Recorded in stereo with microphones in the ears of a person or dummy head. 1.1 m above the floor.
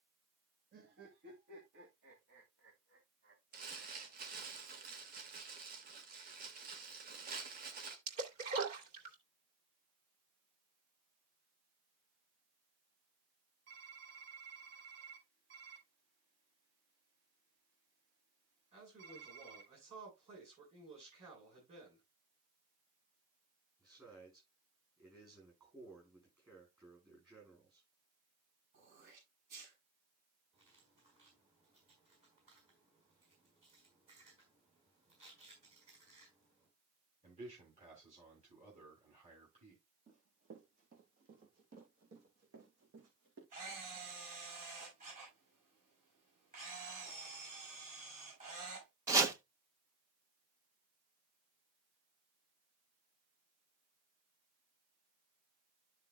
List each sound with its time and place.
0.7 s laughter: 50° right (ahead or behind), 2 m; by 4.5 s 70° right (ahead or behind), 4 m
3.5 s crumpling: 40° right (ahead or behind), 1.7 m
8.1 s a splash: 50° right (ahead or behind), 3 m
13.7 s typing on a keyboard: 75° right (ahead or behind), 5 m
18.7 s a man speaking: 30° right (ahead or behind), 10 m
23.8 s a man speaking: 20° right (ahead or behind), 10 m
28.7 s throat clearing: 55° right (ahead or behind), 7 m
30.5 s cutlery clinking: 30° right (ahead or behind), 5 m
37.2 s a man speaking: 35° right (ahead or behind), 10 m
40.1 s running footsteps: 40° right (ahead or behind), 3 m; by 43.4 s 70° right (ahead or behind), 4.5 m
43.5 s a camera shutter: 45° right (ahead or behind), 6.5 m
49.1 s chopping: 15° right (ahead or behind), 1.2 m